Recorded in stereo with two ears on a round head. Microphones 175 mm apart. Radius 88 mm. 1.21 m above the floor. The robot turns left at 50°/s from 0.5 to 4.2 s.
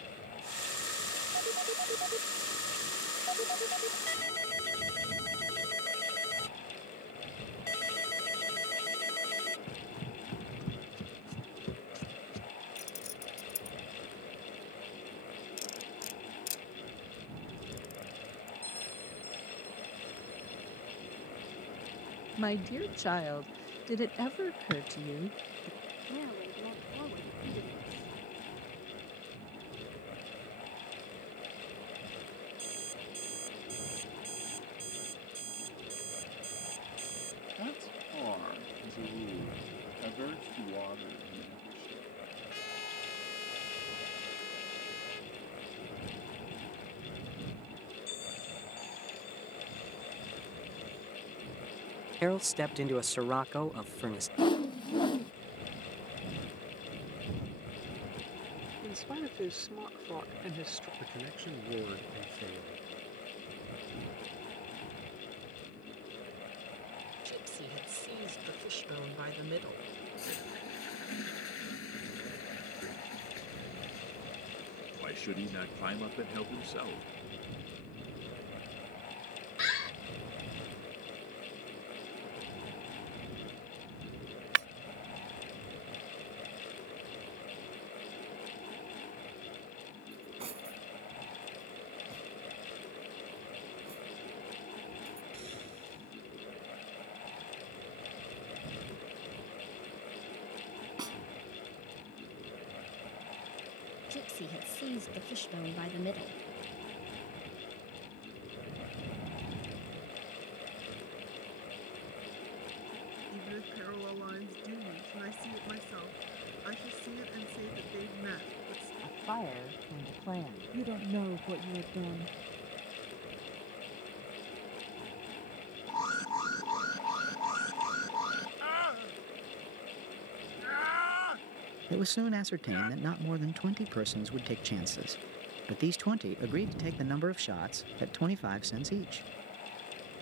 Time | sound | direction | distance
1.3 | a phone ringing | 75° right (ahead or behind) | ?
4.1 | a ringtone | 10° left (ahead or behind) | ?
9.7 | running footsteps | 85° left | ?
12.8 | keys jangling | 35° left (ahead or behind) | ?
15.6 | cutlery clinking | 45° left (ahead or behind) | ?
18.6 | a bell | 10° left (ahead or behind) | ?
22.4 | a woman speaking | 15° left (ahead or behind) | ?
24.7 | a drawer | 75° right (ahead or behind) | ?
26.1 | a woman speaking | 85° left | ?
32.6 | an alarm clock | 30° right (ahead or behind) | ?
37.6 | a man speaking | 45° left (ahead or behind) | ?
42.5 | a trumpet | 50° left (ahead or behind) | ?
48.1 | a bell | 55° left (ahead or behind) | ?
52.2 | a man speaking | centre (ahead or behind) | ?
54.4 | a whoosh | 25° left (ahead or behind) | ?
58.8 | a woman speaking | 5° right (ahead or behind) | ?
61.0 | a man speaking | 45° right (ahead or behind) | ?
67.2 | a woman speaking | 80° right | ?
70.2 | a toilet flushing | 75° left (ahead or behind) | ?
75.0 | a man speaking | 60° left (ahead or behind) | ?
79.6 | a bird | 75° left (ahead or behind) | ?
84.5 | breaking glass | 65° right (ahead or behind) | ?
90.1 | cutlery clinking | 30° right (ahead or behind) | ?
95.3 | an explosion | 30° right (ahead or behind) | ?
101.0 | a snare drum | 20° right (ahead or behind) | ?
104.1 | a woman speaking | 35° left (ahead or behind) | ?
113.3 | a woman speaking | 65° right (ahead or behind) | ?
119.0 | a woman speaking | 15° left (ahead or behind) | ?
120.7 | a woman speaking | 30° right (ahead or behind) | ?
125.9 | an alarm | 20° left (ahead or behind) | ?
128.6 | a scream | 80° left | ?
131.9 | a man speaking | 60° right (ahead or behind) | ?